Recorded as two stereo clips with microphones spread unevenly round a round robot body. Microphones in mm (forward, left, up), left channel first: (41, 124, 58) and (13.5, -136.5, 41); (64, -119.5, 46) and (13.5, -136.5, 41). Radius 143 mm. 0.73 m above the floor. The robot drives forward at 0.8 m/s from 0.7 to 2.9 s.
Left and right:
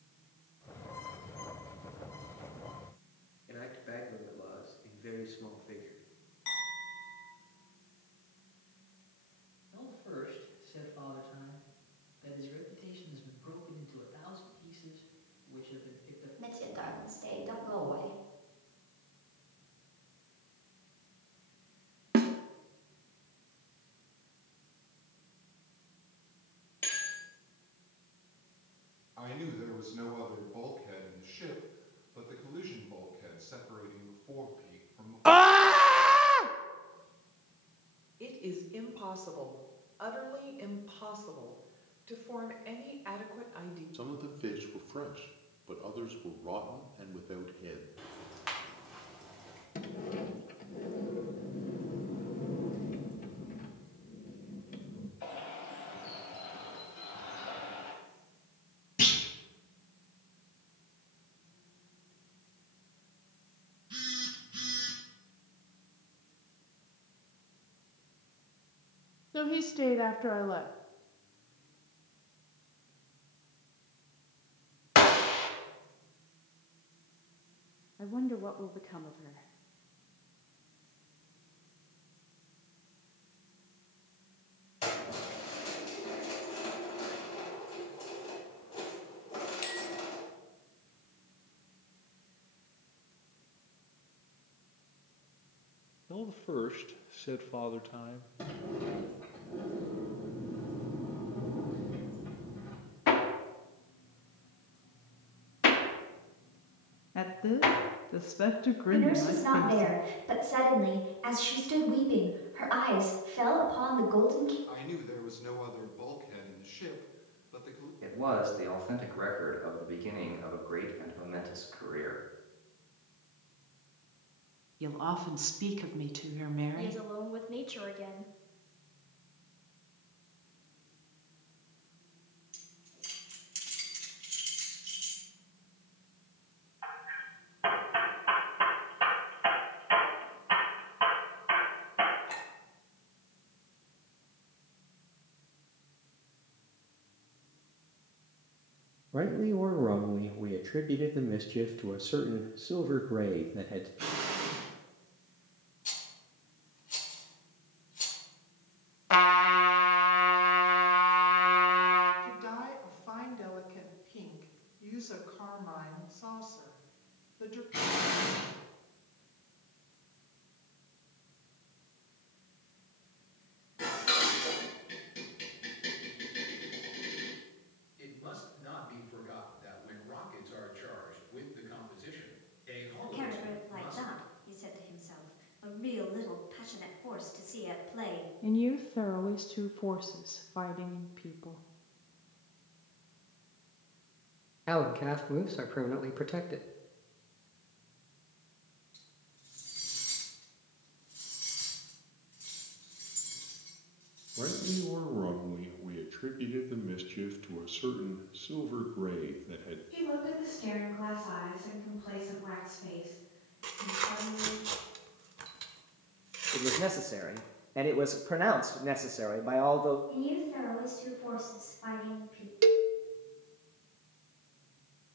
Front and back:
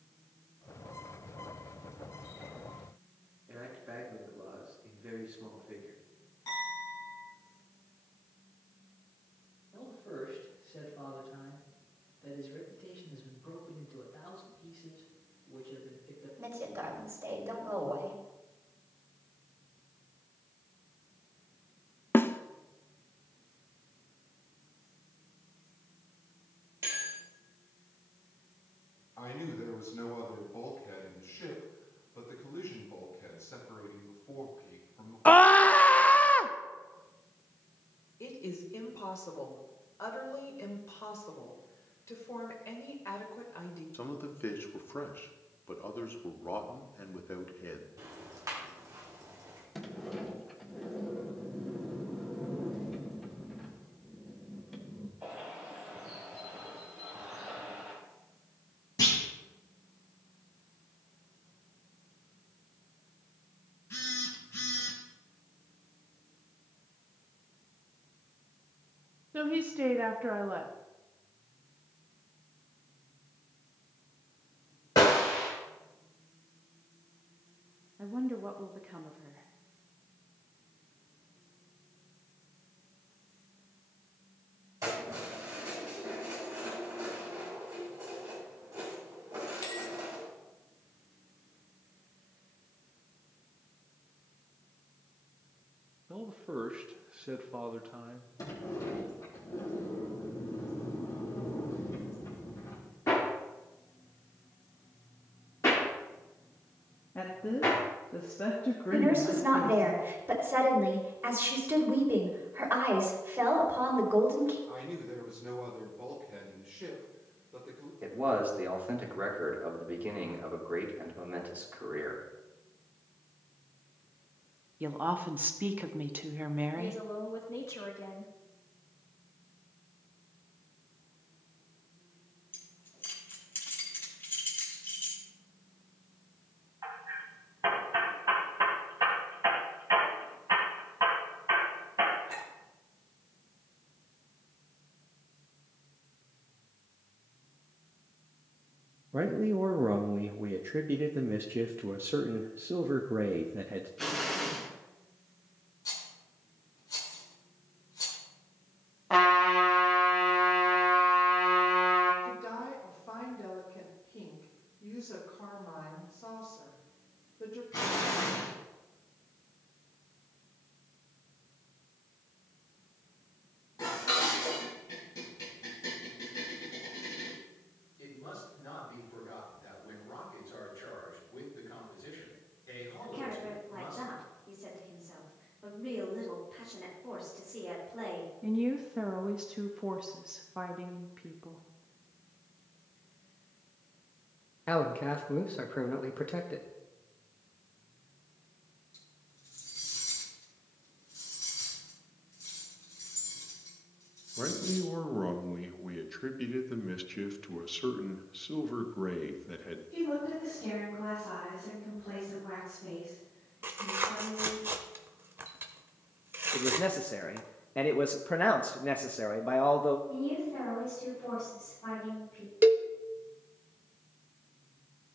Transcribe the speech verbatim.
Enact background laws in very small figure. Well, first, said Father Time, that his reputation has been broken into a thousand pieces, which have been picked up. Mitzi and darling, stay. Don't go away. I knew there was no other bulkhead in the ship, but the collision bulkhead separating the forepeak from the... Ah! It is impossible, utterly impossible, to form any adequate idea. Some of the fish were fresh, but others were rotten and without head. So he stayed after I left. I wonder what will become of her. Well, first, said Father Time. At this, the spectre grinned. The nurse was not there, but suddenly, as she stood weeping, her eyes fell upon the golden key. I knew there was no other bulkhead in the ship, but the... It was the authentic record of the beginning of a great and momentous career. You'll often speak of me to her, Mary. He is alone with nature again. Rightly or wrongly, we attributed the mischief to a certain silver grave that had... To dye a fine, delicate pink, use a carmine saucer. The dr- It must not be forgotten that when rockets are charged with the composition, a hollow... A character like must... that, he said to himself, a real little passionate force to see at play. In youth there are always two forces fighting in people. Allen calf moose are permanently protected. Rightly or wrongly, we attributed the mischief to a certain silver grave that had... He looked at the staring glass eyes and complacent wax face, and suddenly... It was necessary, and it was pronounced necessary by all those... In youth there are always two forces fighting in people.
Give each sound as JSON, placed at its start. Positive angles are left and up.
{"t": 3.5, "sound": "a man speaking", "azimuth_deg": 135, "distance_m": 2.0}
{"t": 6.5, "sound": "a clink", "azimuth_deg": 50, "distance_m": 3.5}
{"t": 9.7, "sound": "a man speaking", "azimuth_deg": 75, "distance_m": 5.5}
{"t": 16.4, "sound": "a woman speaking", "azimuth_deg": -125, "distance_m": 3.5}
{"t": 22.1, "sound": "a snare drum", "azimuth_deg": -35, "distance_m": 0.5}
{"t": 26.8, "sound": "a bell", "azimuth_deg": 165, "distance_m": 2.0}
{"t": 29.2, "sound": "a man speaking", "azimuth_deg": -15, "distance_m": 3.5}
{"t": 35.2, "sound": "a scream", "azimuth_deg": -20, "distance_m": 0.6}
{"t": 38.2, "sound": "a woman speaking", "azimuth_deg": -15, "distance_m": 2.5}
{"t": 43.9, "sound": "a man speaking", "azimuth_deg": -30, "distance_m": 1.5}
{"t": 48.0, "sound": "ticking", "azimuth_deg": 175, "distance_m": 1.7}
{"t": 49.8, "sound": "a sliding door", "azimuth_deg": 110, "distance_m": 0.9}
{"t": 55.2, "sound": "a bird", "azimuth_deg": 120, "distance_m": 1.9}
{"t": 59.0, "sound": "a clunk", "azimuth_deg": 20, "distance_m": 2.0}
{"t": 63.9, "sound": "a phone buzzing", "azimuth_deg": -20, "distance_m": 2.5}
{"t": 69.3, "sound": "a woman speaking", "azimuth_deg": 160, "distance_m": 0.7}
{"t": 75.0, "sound": "a gunshot", "azimuth_deg": 70, "distance_m": 0.8}
{"t": 78.0, "sound": "a woman speaking", "azimuth_deg": 160, "distance_m": 0.6}
{"t": 84.8, "sound": "keys jangling", "azimuth_deg": 150, "distance_m": 3.5}
{"t": 89.6, "sound": "a bell", "azimuth_deg": 25, "distance_m": 1.0}
{"t": 96.1, "sound": "a man speaking", "azimuth_deg": 140, "distance_m": 0.5}
{"t": 98.4, "sound": "a sliding door", "azimuth_deg": 0, "distance_m": 4.5}
{"t": 103.1, "sound": "hammering", "azimuth_deg": 75, "distance_m": 1.2}
{"t": 107.2, "sound": "a woman speaking", "azimuth_deg": 80, "distance_m": 0.7}
{"t": 108.9, "sound": "a woman speaking", "azimuth_deg": -115, "distance_m": 4.0}
{"t": 114.7, "sound": "a man speaking", "azimuth_deg": 120, "distance_m": 1.8}
{"t": 118.0, "sound": "a man speaking", "azimuth_deg": -110, "distance_m": 3.0}
{"t": 124.8, "sound": "a woman speaking", "azimuth_deg": -110, "distance_m": 1.1}
{"t": 126.8, "sound": "a woman speaking", "azimuth_deg": -5, "distance_m": 2.0}
{"t": 132.5, "sound": "keys jangling", "azimuth_deg": -30, "distance_m": 5.0}
{"t": 136.8, "sound": "hammering", "azimuth_deg": -175, "distance_m": 2.0}
{"t": 142.3, "sound": "a clink", "azimuth_deg": 150, "distance_m": 1.9}
{"t": 149.1, "sound": "a man speaking", "azimuth_deg": -165, "distance_m": 0.6}
{"t": 154.0, "sound": "an explosion", "azimuth_deg": -65, "distance_m": 2.5}
{"t": 155.8, "sound": "a rattle", "azimuth_deg": 20, "distance_m": 1.7}
{"t": 159.1, "sound": "a trumpet", "azimuth_deg": 105, "distance_m": 0.8}
{"t": 162.2, "sound": "a woman speaking", "azimuth_deg": 70, "distance_m": 2.0}
{"t": 167.7, "sound": "an explosion", "azimuth_deg": 30, "distance_m": 2.5}
{"t": 173.8, "sound": "dishes clattering", "azimuth_deg": 40, "distance_m": 3.0}
{"t": 178.0, "sound": "a man speaking", "azimuth_deg": 30, "distance_m": 5.0}
{"t": 183.0, "sound": "a woman speaking", "azimuth_deg": 105, "distance_m": 3.0}
{"t": 188.4, "sound": "a woman speaking", "azimuth_deg": 145, "distance_m": 0.5}
{"t": 194.7, "sound": "a man speaking", "azimuth_deg": -10, "distance_m": 0.8}
{"t": 198.9, "sound": "cutlery clinking", "azimuth_deg": 0, "distance_m": 4.0}
{"t": 204.4, "sound": "a man speaking", "azimuth_deg": -75, "distance_m": 1.1}
{"t": 209.9, "sound": "a woman speaking", "azimuth_deg": 80, "distance_m": 5.5}
{"t": 213.6, "sound": "tearing paper", "azimuth_deg": -135, "distance_m": 0.5}
{"t": 216.5, "sound": "a man speaking", "azimuth_deg": -30, "distance_m": 0.7}
{"t": 220.1, "sound": "a woman speaking", "azimuth_deg": 80, "distance_m": 5.5}
{"t": 222.6, "sound": "a cowbell", "azimuth_deg": -110, "distance_m": 0.7}